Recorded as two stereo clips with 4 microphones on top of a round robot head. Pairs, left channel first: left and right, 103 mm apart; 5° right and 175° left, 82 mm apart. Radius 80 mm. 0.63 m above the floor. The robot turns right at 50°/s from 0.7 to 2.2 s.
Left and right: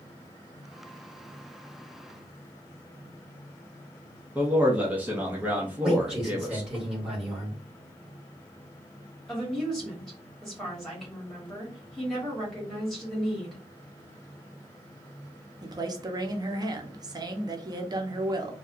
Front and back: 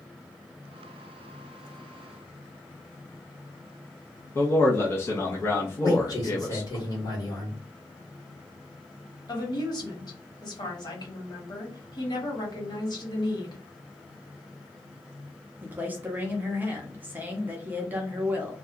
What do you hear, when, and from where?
4.3 s a man speaking: 30° right, 0.7 m
5.8 s a man speaking: 10° right, 1.6 m
9.3 s a woman speaking: straight ahead, 1.5 m
15.6 s a man speaking: 125° right, 0.7 m